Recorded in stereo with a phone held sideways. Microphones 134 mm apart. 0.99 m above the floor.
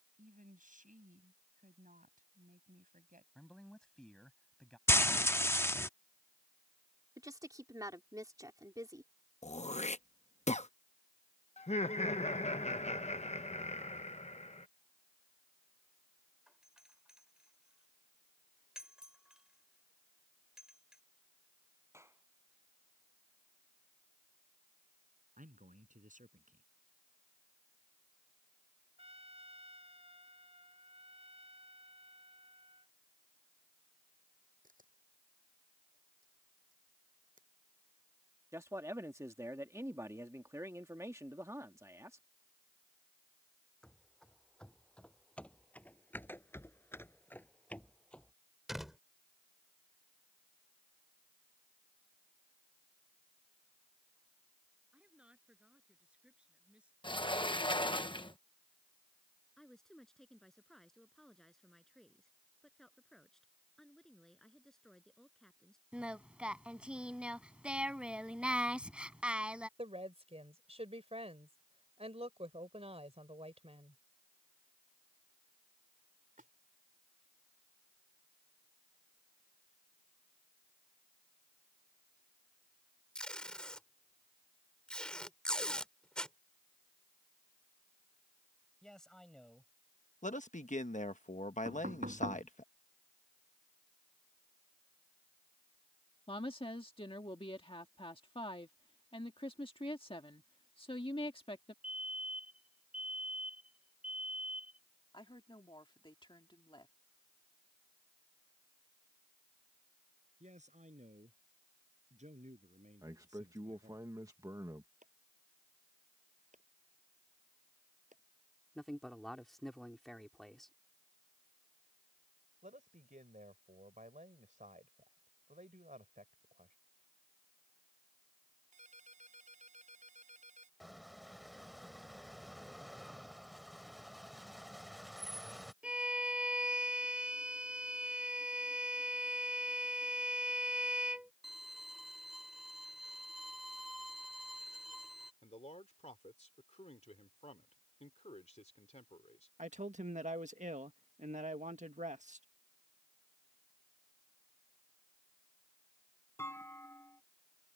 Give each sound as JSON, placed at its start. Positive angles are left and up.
{"t": 0.2, "sound": "a woman speaking", "side_deg": -80}
{"t": 3.4, "sound": "a man speaking", "side_deg": 5}
{"t": 4.9, "sound": "frying", "side_deg": 20}
{"t": 7.2, "sound": "a woman speaking", "side_deg": -25}
{"t": 9.4, "sound": "throat clearing", "side_deg": 55}
{"t": 11.6, "sound": "laughter", "side_deg": 55}
{"t": 16.5, "sound": "a doorbell", "side_deg": -5}
{"t": 21.9, "sound": "a clap", "side_deg": -20}
{"t": 25.4, "sound": "a man speaking", "side_deg": -75}
{"t": 29.0, "sound": "a trumpet", "side_deg": -45}
{"t": 34.6, "sound": "a camera shutter", "side_deg": -80}
{"t": 38.5, "sound": "a man speaking", "side_deg": -20}
{"t": 43.8, "sound": "running footsteps", "side_deg": 5}
{"t": 48.7, "sound": "a door slam", "side_deg": 0}
{"t": 54.9, "sound": "a woman speaking", "side_deg": -10}
{"t": 57.0, "sound": "a sliding door", "side_deg": 35}
{"t": 59.6, "sound": "a woman speaking", "side_deg": 5}
{"t": 65.9, "sound": "singing", "side_deg": -10}
{"t": 69.8, "sound": "a woman speaking", "side_deg": -50}
{"t": 76.4, "sound": "a splash", "side_deg": -85}
{"t": 83.2, "sound": "tape being pulled", "side_deg": 5}
{"t": 88.8, "sound": "a man speaking", "side_deg": 5}
{"t": 90.2, "sound": "a man speaking", "side_deg": 65}
{"t": 91.7, "sound": "knocking", "side_deg": -75}
{"t": 96.3, "sound": "a woman speaking", "side_deg": 40}
{"t": 101.8, "sound": "a fire alarm", "side_deg": -85}
{"t": 105.1, "sound": "a woman speaking", "side_deg": 35}
{"t": 110.4, "sound": "a man speaking", "side_deg": -60}
{"t": 113.0, "sound": "a man speaking", "side_deg": -25}
{"t": 115.0, "sound": "chopping", "side_deg": -65}
{"t": 118.8, "sound": "a man speaking", "side_deg": 0}
{"t": 122.6, "sound": "a man speaking", "side_deg": -75}
{"t": 128.7, "sound": "a ringtone", "side_deg": -60}
{"t": 130.8, "sound": "a squeak", "side_deg": 0}
{"t": 135.8, "sound": "a violin", "side_deg": -10}
{"t": 141.4, "sound": "a violin", "side_deg": 0}
{"t": 145.4, "sound": "a man speaking", "side_deg": 55}
{"t": 149.6, "sound": "a man speaking", "side_deg": -65}
{"t": 156.4, "sound": "a clunk", "side_deg": 20}